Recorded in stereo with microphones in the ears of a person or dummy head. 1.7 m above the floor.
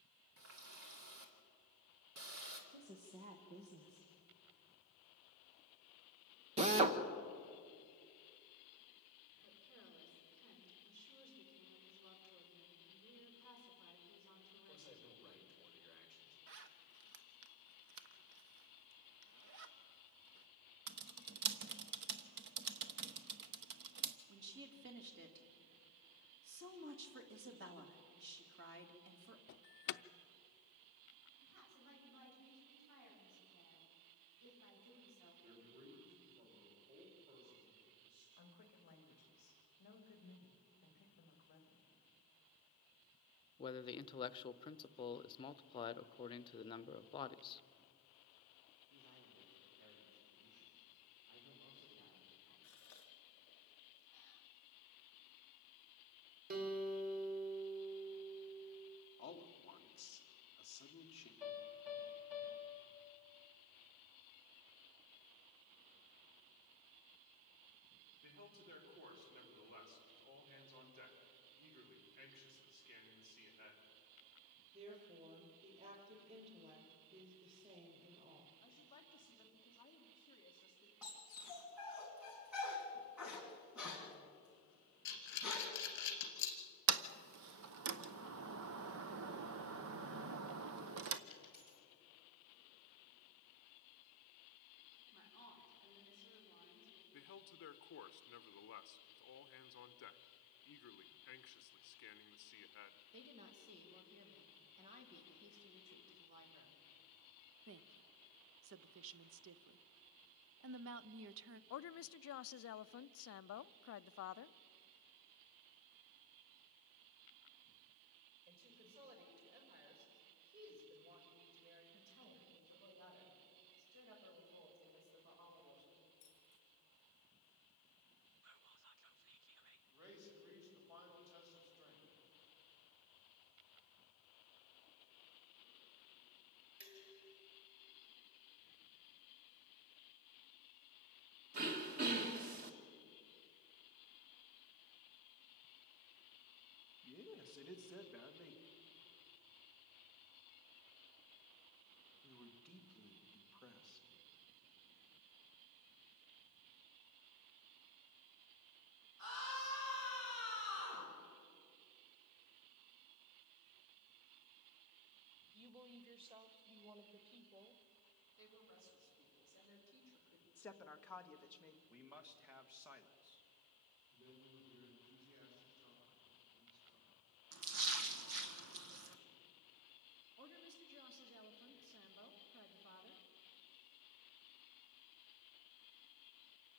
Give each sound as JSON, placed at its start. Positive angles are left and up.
{"t": 0.4, "sound": "a running tap", "side_deg": -60, "distance_m": 2.5}
{"t": 2.7, "sound": "a woman speaking", "side_deg": -30, "distance_m": 1.1}
{"t": 6.6, "sound": "a drill", "side_deg": -25, "distance_m": 0.7}
{"t": 9.4, "sound": "a woman speaking", "side_deg": -75, "distance_m": 6.0}
{"t": 14.7, "sound": "a man speaking", "side_deg": 0, "distance_m": 6.0}
{"t": 16.5, "sound": "a zipper", "side_deg": -65, "distance_m": 1.0}
{"t": 20.9, "sound": "typing on a keyboard", "side_deg": -55, "distance_m": 0.9}
{"t": 24.3, "sound": "a woman speaking", "side_deg": -65, "distance_m": 2.5}
{"t": 29.5, "sound": "an alarm", "side_deg": 60, "distance_m": 0.6}
{"t": 31.4, "sound": "a woman speaking", "side_deg": -60, "distance_m": 8.0}
{"t": 35.4, "sound": "a man speaking", "side_deg": -50, "distance_m": 4.0}
{"t": 38.4, "sound": "a woman speaking", "side_deg": 45, "distance_m": 2.5}
{"t": 43.6, "sound": "a man speaking", "side_deg": 30, "distance_m": 0.6}
{"t": 48.9, "sound": "a man speaking", "side_deg": -50, "distance_m": 3.0}
{"t": 52.6, "sound": "a gasp", "side_deg": 10, "distance_m": 3.0}
{"t": 56.5, "sound": "a guitar", "side_deg": -45, "distance_m": 2.5}
{"t": 59.2, "sound": "a man speaking", "side_deg": 30, "distance_m": 1.6}
{"t": 61.4, "sound": "a piano", "side_deg": -25, "distance_m": 6.5}
{"t": 68.2, "sound": "a man speaking", "side_deg": -45, "distance_m": 4.0}
{"t": 74.7, "sound": "a woman speaking", "side_deg": -35, "distance_m": 5.5}
{"t": 78.6, "sound": "a woman speaking", "side_deg": 20, "distance_m": 2.0}
{"t": 81.0, "sound": "a dog barking", "side_deg": -5, "distance_m": 4.5}
{"t": 85.0, "sound": "breathing", "side_deg": 60, "distance_m": 2.5}
{"t": 86.9, "sound": "a sliding door", "side_deg": -70, "distance_m": 0.9}
{"t": 91.3, "sound": "a dropped coin", "side_deg": -30, "distance_m": 2.5}
{"t": 95.1, "sound": "a woman speaking", "side_deg": -65, "distance_m": 4.5}
{"t": 97.1, "sound": "a man speaking", "side_deg": 50, "distance_m": 1.0}
{"t": 103.1, "sound": "a woman speaking", "side_deg": -30, "distance_m": 2.5}
{"t": 107.7, "sound": "a woman speaking", "side_deg": -70, "distance_m": 0.6}
{"t": 111.7, "sound": "a woman speaking", "side_deg": 65, "distance_m": 0.5}
{"t": 118.5, "sound": "a woman speaking", "side_deg": -55, "distance_m": 5.5}
{"t": 121.9, "sound": "a woman speaking", "side_deg": -85, "distance_m": 7.0}
{"t": 126.2, "sound": "keys jangling", "side_deg": 35, "distance_m": 4.5}
{"t": 128.4, "sound": "whispering", "side_deg": -65, "distance_m": 1.0}
{"t": 129.9, "sound": "a man speaking", "side_deg": -15, "distance_m": 7.0}
{"t": 136.8, "sound": "dishes clattering", "side_deg": -30, "distance_m": 2.5}
{"t": 141.5, "sound": "throat clearing", "side_deg": -45, "distance_m": 1.7}
{"t": 147.0, "sound": "a man speaking", "side_deg": 0, "distance_m": 1.7}
{"t": 152.2, "sound": "a woman speaking", "side_deg": 5, "distance_m": 1.8}
{"t": 159.2, "sound": "a scream", "side_deg": -75, "distance_m": 7.0}
{"t": 165.5, "sound": "a woman speaking", "side_deg": -25, "distance_m": 1.7}
{"t": 168.4, "sound": "a woman speaking", "side_deg": -85, "distance_m": 5.0}
{"t": 170.6, "sound": "a woman speaking", "side_deg": 10, "distance_m": 1.1}
{"t": 171.9, "sound": "a man speaking", "side_deg": -10, "distance_m": 1.4}
{"t": 174.1, "sound": "a man speaking", "side_deg": -55, "distance_m": 4.5}
{"t": 177.5, "sound": "a splash", "side_deg": -65, "distance_m": 1.5}
{"t": 180.4, "sound": "a woman speaking", "side_deg": -70, "distance_m": 2.5}